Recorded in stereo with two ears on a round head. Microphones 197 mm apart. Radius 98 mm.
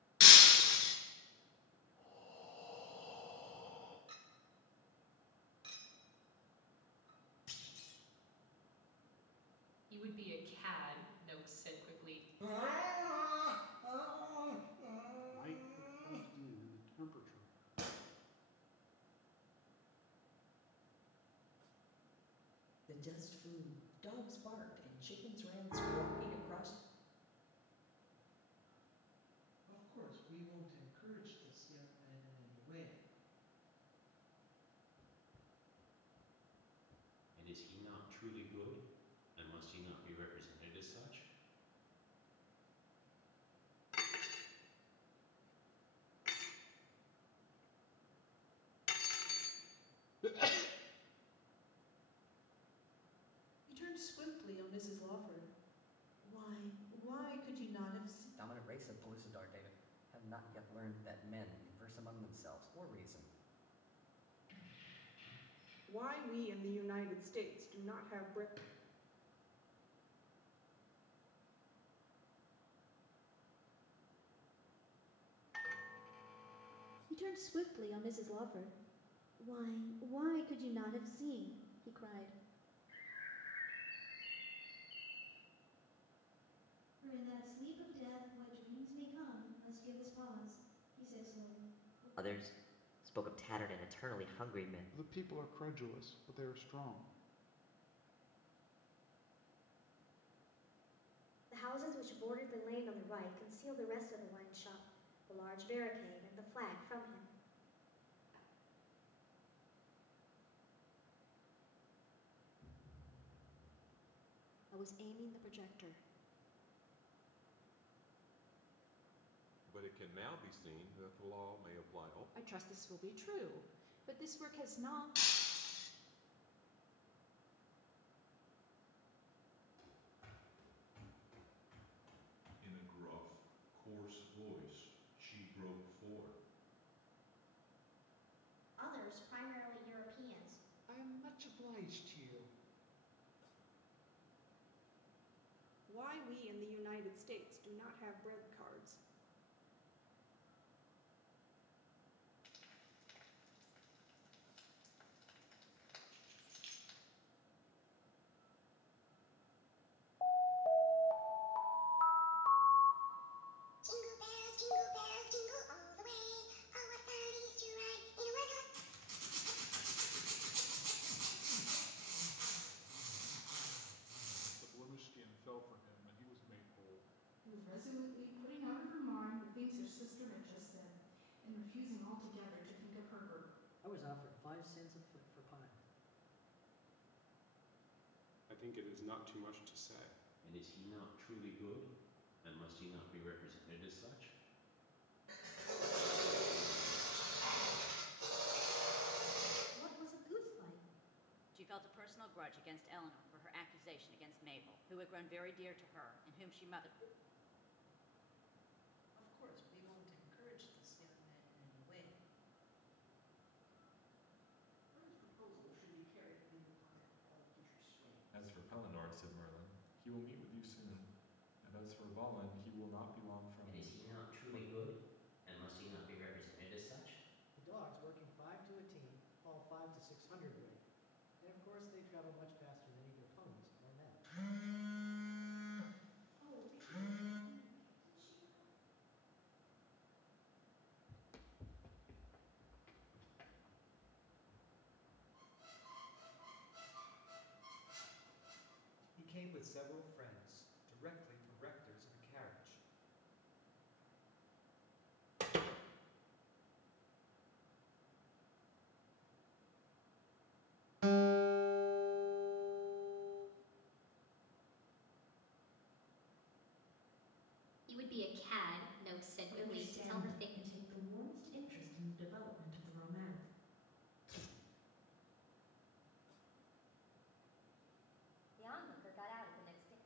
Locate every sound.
0.2 s breaking glass: 85° left, 1.6 m
2.0 s breathing: 10° left (ahead or behind), 2 m
4.1 s a clink: 25° right (ahead or behind), 1.2 m
7.5 s a clunk: 65° left (ahead or behind), 2.0 m
9.9 s a woman speaking: 65° right (ahead or behind), 2.5 m
12.4 s crying: 35° right (ahead or behind), 2.5 m
15.3 s a man speaking: 35° left (ahead or behind), 1.4 m
17.8 s a gunshot: 50° right (ahead or behind), 1.4 m
22.9 s a woman speaking: 15° left (ahead or behind), 5 m
25.7 s a piano: 20° right (ahead or behind), 5 m
29.7 s a woman speaking: 55° right (ahead or behind), 7.5 m
35.0 s footsteps: centre (ahead or behind), 1.8 m; by 38.2 s 55° left (ahead or behind), 2.5 m
37.4 s a man speaking: 30° right (ahead or behind), 4.5 m
43.9 s cutlery clinking: 75° left (ahead or behind), 1.2 m
50.2 s a sneeze: 20° left (ahead or behind), 0.7 m
53.7 s a woman speaking: 70° left (ahead or behind), 3 m
58.4 s a man speaking: 10° right (ahead or behind), 2 m
64.5 s keys jangling: 30° left (ahead or behind), 7 m
65.9 s a woman speaking: 10° right (ahead or behind), 2 m
68.6 s a drawer: 40° right (ahead or behind), 3 m
75.5 s a microwave: centre (ahead or behind), 1.1 m
77.1 s a woman speaking: 15° right (ahead or behind), 0.8 m
82.9 s a bird: 20° left (ahead or behind), 0.6 m
87.0 s a woman speaking: 80° right, 6.5 m
92.2 s a man speaking: 5° left (ahead or behind), 0.9 m
94.9 s a man speaking: 20° left (ahead or behind), 0.9 m
101.5 s a woman speaking: 15° left (ahead or behind), 1.9 m
108.3 s tapping: 80° right, 6 m
112.6 s a thud: 15° left (ahead or behind), 4 m
114.7 s a woman speaking: 30° left (ahead or behind), 0.8 m
119.7 s a man speaking: 25° right (ahead or behind), 1.0 m
122.3 s a woman speaking: 15° right (ahead or behind), 0.9 m
125.2 s breaking glass: 75° left (ahead or behind), 0.9 m
129.8 s running footsteps: 15° right (ahead or behind), 7.5 m; by 132.5 s centre (ahead or behind), 11 m
132.6 s a man speaking: 60° right (ahead or behind), 4.5 m
138.8 s a woman speaking: 50° right (ahead or behind), 4 m
140.9 s a woman speaking: 40° right (ahead or behind), 1.3 m
145.9 s a woman speaking: 30° right (ahead or behind), 0.9 m
152.4 s frying: 5° left (ahead or behind), 2.5 m
156.1 s keys jangling: 60° right (ahead or behind), 2 m
160.2 s an alarm: 20° left (ahead or behind), 1.1 m
163.8 s singing: 10° left (ahead or behind), 1.2 m
168.7 s a zipper: 80° right, 2.5 m
174.6 s a man speaking: 25° left (ahead or behind), 1.2 m
177.4 s a woman speaking: 60° right (ahead or behind), 3.5 m
183.8 s a man speaking: 10° left (ahead or behind), 1.3 m
188.5 s a man speaking: 30° right (ahead or behind), 1.4 m
190.4 s a man speaking: 5° left (ahead or behind), 5 m
195.3 s a drill: 85° right, 4 m
199.7 s a woman speaking: 55° left (ahead or behind), 2.5 m
201.6 s a woman speaking: centre (ahead or behind), 0.9 m
207.0 s a cowbell: 25° left (ahead or behind), 1.1 m
209.2 s a woman speaking: 50° left (ahead or behind), 3.5 m
214.9 s a man speaking: 60° right (ahead or behind), 3.5 m
218.3 s a man speaking: 70° left (ahead or behind), 2.5 m
223.7 s a man speaking: 10° left (ahead or behind), 7.5 m
227.6 s a man speaking: 50° left (ahead or behind), 2 m
234.2 s a phone buzzing: centre (ahead or behind), 3 m
236.4 s a woman speaking: 50° right (ahead or behind), 4 m
241.1 s running footsteps: 10° left (ahead or behind), 0.9 m
245.3 s a squeak: 20° right (ahead or behind), 1.9 m
249.2 s a man speaking: 45° left (ahead or behind), 1.8 m
255.4 s a door slam: 35° right (ahead or behind), 0.7 m
261.0 s a guitar: 65° right (ahead or behind), 1.1 m
267.9 s a woman speaking: 50° right (ahead or behind), 1.8 m
269.5 s a woman speaking: 70° right (ahead or behind), 6.5 m
274.3 s tearing paper: 60° left (ahead or behind), 1.4 m
278.6 s a woman speaking: 10° left (ahead or behind), 2.5 m